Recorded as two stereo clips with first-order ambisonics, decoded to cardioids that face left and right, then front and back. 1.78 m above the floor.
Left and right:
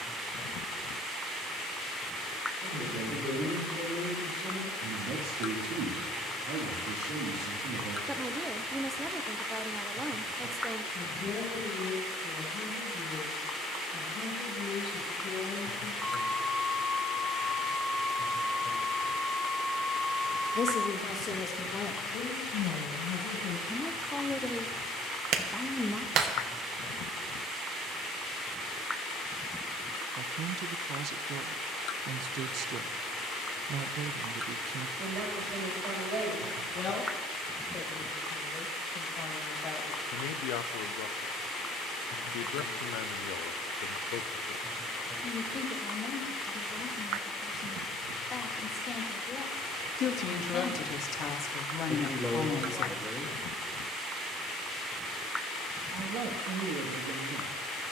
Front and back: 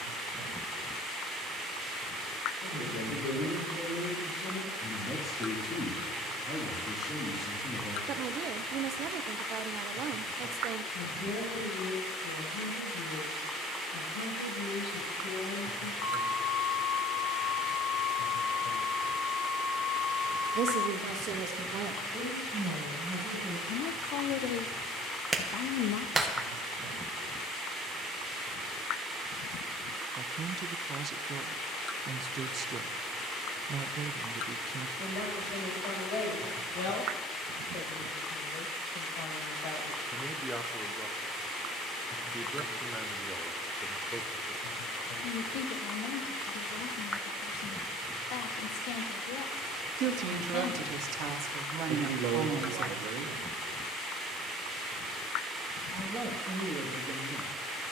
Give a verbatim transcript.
But my dear, you must never think of riding out alone. Let's think. This is even a serious complaint. No, I might call it a fine monster. I came to the closet door and stood still, not daring to be careful. And that was when you run away. Well, to me, the offer was welcome. He addressed the man in yellow, but he spoke to him. You would think it romantic to be walking with a person back and stand at rest. Guilty interrupted his task of running up poems of the I like how you were beginning.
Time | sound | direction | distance
2.6 | a man speaking | 40° right | 8 m
4.8 | a man speaking | 70° right | 2.5 m
8.1 | a woman speaking | 165° right | 0.7 m
10.9 | a woman speaking | 20° left | 6.5 m
16.0 | a flute | straight ahead | 0.9 m
20.6 | a woman speaking | 150° left | 1.8 m
22.1 | a woman speaking | 75° left | 5.5 m
23.7 | a woman speaking | 5° left | 0.7 m
25.3 | a clap | 105° right | 1.0 m
30.2 | a man speaking | 125° right | 0.5 m
35.0 | a woman speaking | 50° right | 4.5 m
36.7 | a woman speaking | 30° left | 6.5 m
40.1 | a man speaking | 95° left | 0.8 m
45.2 | a woman speaking | 20° left | 1.5 m
50.0 | a woman speaking | 140° left | 1.2 m
51.9 | a man speaking | straight behind | 1.7 m
55.9 | a man speaking | 105° right | 2 m